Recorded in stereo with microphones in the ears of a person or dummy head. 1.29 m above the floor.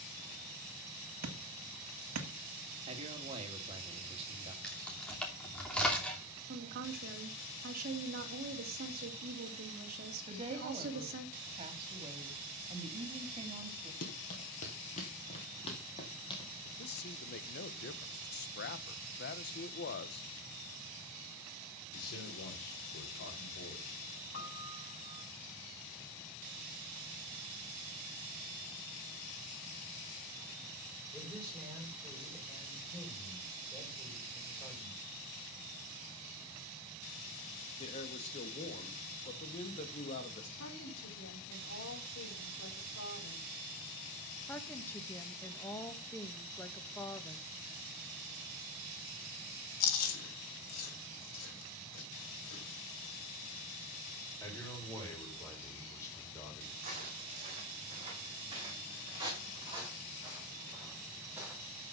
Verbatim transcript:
Have you ever ever tried an interesting duck? On the contrary, I show you not only the censored evil dream wishes, the day, also however, the sen- passed away, and the evening came on swiftly. This seemed to make no difference to Scrapper, fat as he it was. He set at once for a cotton porridge. In this man, food and whom, said he to the sergeant. The air was still warm, but the wind that blew out of the hearken to him in all things like a father. Hearken to him in all things like a father. Have your own way, replied the Englishman doggedly.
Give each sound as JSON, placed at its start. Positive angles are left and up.
{"t": 1.2, "sound": "hammering", "side_deg": -80, "distance_m": 1.8}
{"t": 2.9, "sound": "a man speaking", "side_deg": -30, "distance_m": 1.8}
{"t": 4.6, "sound": "keys jangling", "side_deg": 5, "distance_m": 2.5}
{"t": 6.5, "sound": "a woman speaking", "side_deg": -45, "distance_m": 2.5}
{"t": 10.3, "sound": "a woman speaking", "side_deg": -35, "distance_m": 2.0}
{"t": 14.0, "sound": "running footsteps", "side_deg": 50, "distance_m": 3.0}
{"t": 16.6, "sound": "a man speaking", "side_deg": 55, "distance_m": 1.1}
{"t": 21.9, "sound": "a man speaking", "side_deg": 75, "distance_m": 3.5}
{"t": 24.3, "sound": "a piano", "side_deg": 65, "distance_m": 5.5}
{"t": 31.1, "sound": "a man speaking", "side_deg": -5, "distance_m": 7.5}
{"t": 37.8, "sound": "a man speaking", "side_deg": 40, "distance_m": 1.8}
{"t": 40.6, "sound": "a woman speaking", "side_deg": 70, "distance_m": 4.0}
{"t": 44.5, "sound": "a woman speaking", "side_deg": 10, "distance_m": 1.6}
{"t": 49.8, "sound": "chewing", "side_deg": 90, "distance_m": 3.5}
{"t": 54.4, "sound": "a man speaking", "side_deg": 15, "distance_m": 4.5}
{"t": 56.8, "sound": "footsteps", "side_deg": -35, "distance_m": 7.0}